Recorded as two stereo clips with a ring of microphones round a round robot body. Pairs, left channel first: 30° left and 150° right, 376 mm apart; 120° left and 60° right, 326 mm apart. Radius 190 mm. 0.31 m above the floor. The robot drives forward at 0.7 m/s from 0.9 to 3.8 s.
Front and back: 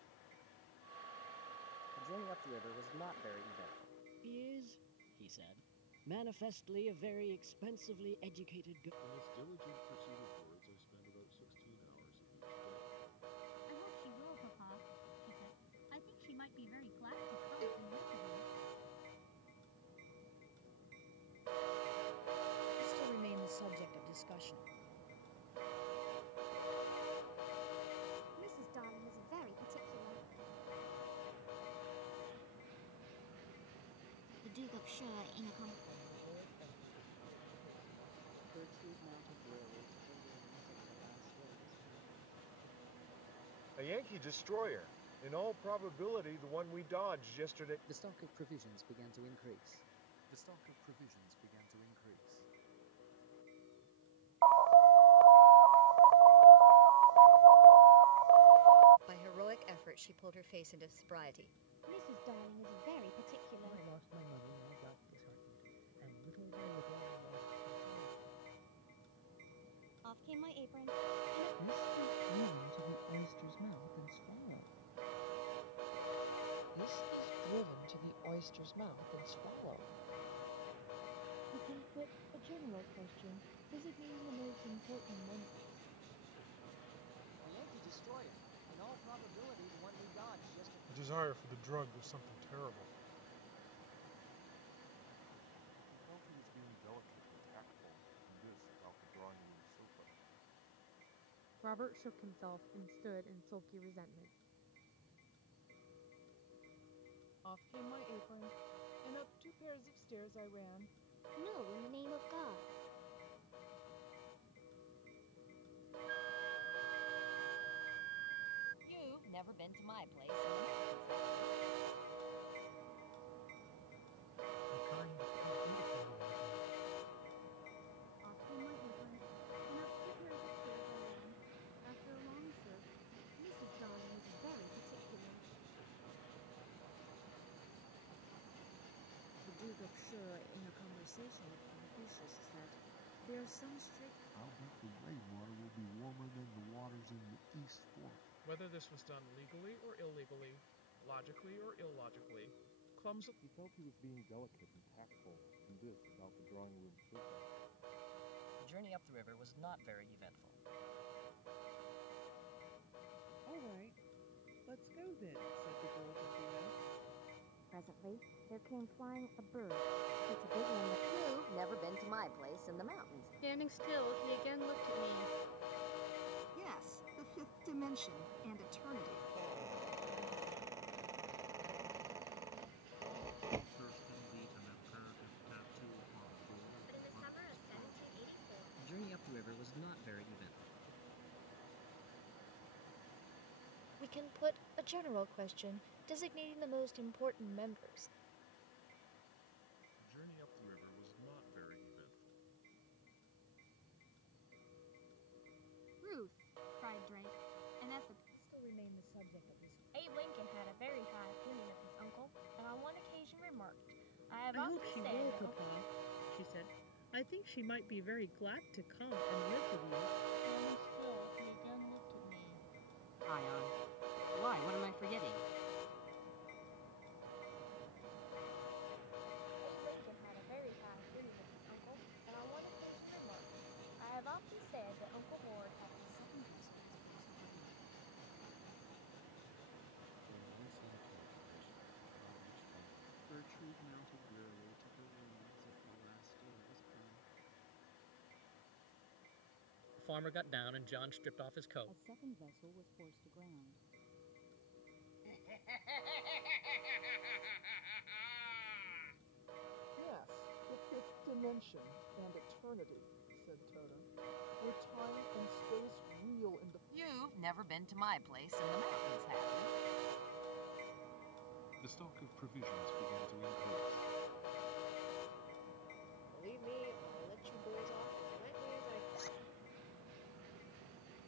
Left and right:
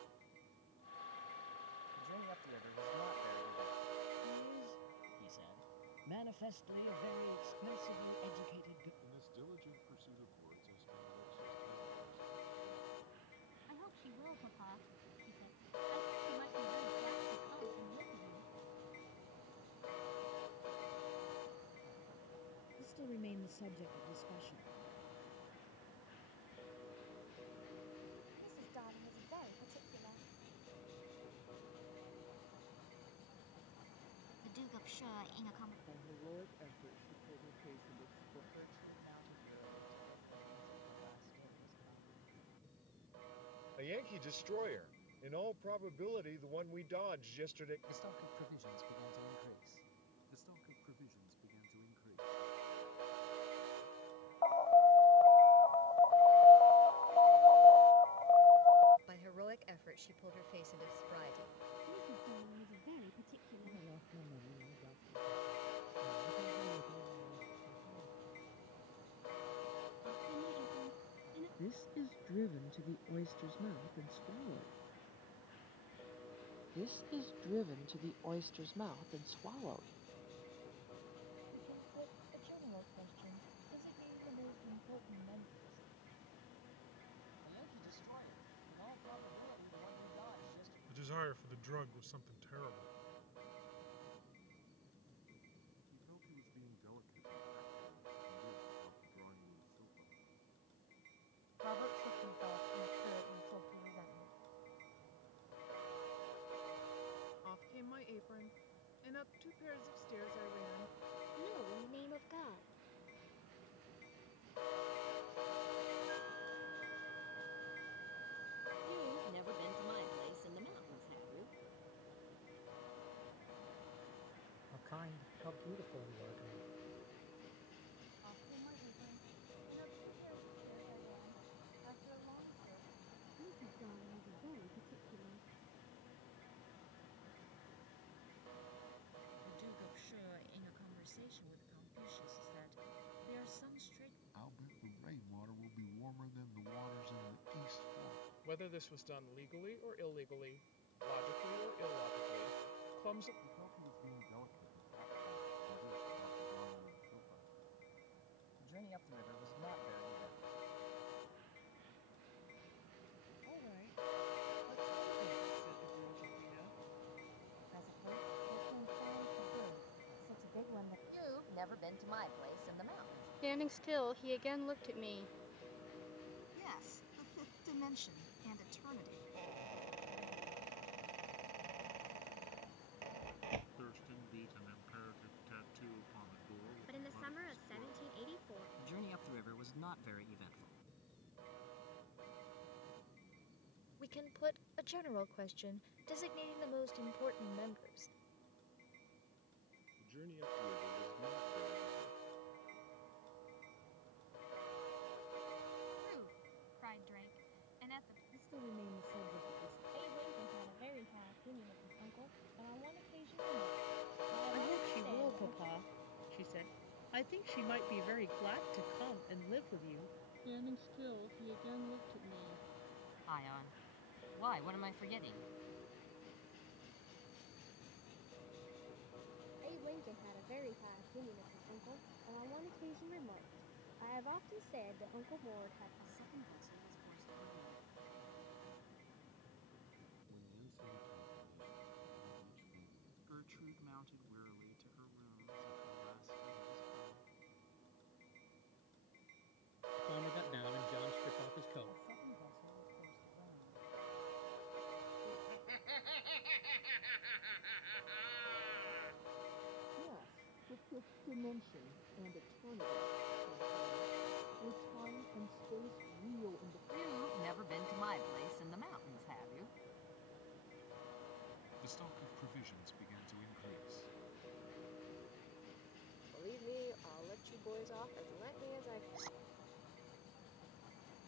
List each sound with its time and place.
2.0 s a man speaking: 50° right; by 3.9 s 55° right
4.2 s a man speaking: 100° right
9.0 s a man speaking: 30° right
13.7 s a woman speaking: 25° right
17.6 s a cowbell: 155° right
22.8 s a woman speaking: 165° right
28.4 s a woman speaking: 90° right
34.4 s a woman speaking: 135° left
35.9 s a woman speaking: 35° left
38.5 s a woman speaking: 80° right
43.8 s a woman speaking: 75° right
47.9 s a man speaking: 80° right
50.3 s a man speaking: 115° right
54.4 s an alarm: 170° right
59.1 s a woman speaking: 95° right
61.9 s a woman speaking: 120° right
63.6 s a man speaking: 140° right
70.0 s a woman speaking: 125° right
71.6 s a woman speaking: 65° left
76.8 s a woman speaking: 25° left
81.5 s a woman speaking: 70° right
87.4 s a woman speaking: 105° right
90.9 s a man speaking: 75° right
95.9 s a man speaking: 120° right
101.6 s a woman speaking: 80° right
107.4 s a woman speaking: 100° left
111.4 s a woman speaking: 150° left
116.1 s a flute: 125° right
118.8 s a woman speaking: 5° right
124.7 s a man speaking: 15° left
128.2 s a woman speaking: 90° right
133.4 s a woman speaking: 140° right
139.4 s a woman speaking: 55° right
144.3 s a man speaking: 110° left
148.4 s a woman speaking: 70° left
153.4 s a man speaking: 40° right
158.6 s a man speaking: 160° right
163.5 s a woman speaking: 125° left
167.7 s a woman speaking: 65° right
171.1 s a woman speaking: 65° right
173.4 s a woman speaking: 35° left
176.6 s a woman speaking: 120° left
179.3 s a squeak: 65° right
183.8 s a man speaking: 80° left
186.9 s a woman speaking: 30° left
188.8 s a man speaking: 95° left
194.0 s a woman speaking: 155° left
200.0 s a man speaking: 5° left
206.0 s a woman speaking: 70° right
208.3 s a woman speaking: 25° left
209.9 s a woman speaking: 130° right
214.5 s a woman speaking: 90° left
220.4 s a woman speaking: straight ahead
223.3 s a man speaking: 115° left
229.6 s a woman speaking: 10° left
236.0 s a woman speaking: 20° right
240.3 s a man speaking: 115° right
243.3 s a woman speaking: 35° right
250.0 s a man speaking: 170° right
251.9 s a woman speaking: 75° right
255.2 s laughter: 10° right
260.0 s a woman speaking: 140° right
266.9 s a woman speaking: 150° right
271.8 s a man speaking: 115° left
276.3 s a woman speaking: 60° left
279.1 s a zipper: 35° right